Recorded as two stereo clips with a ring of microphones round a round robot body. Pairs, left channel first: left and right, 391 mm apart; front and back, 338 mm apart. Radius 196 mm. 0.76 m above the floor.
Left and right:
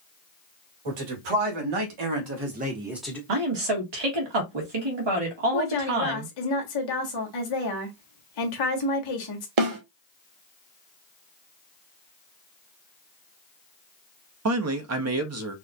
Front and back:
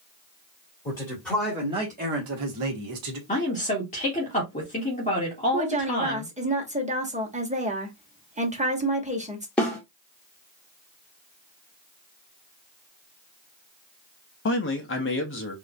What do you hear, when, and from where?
0.8 s a man speaking: 80° right, 2 m; by 3.2 s 175° left, 1.6 m
3.3 s a woman speaking: 70° right, 1.9 m
5.5 s a woman speaking: 110° left, 1.4 m
9.6 s a snare drum: 85° right, 1.5 m
14.4 s a man speaking: 50° right, 0.6 m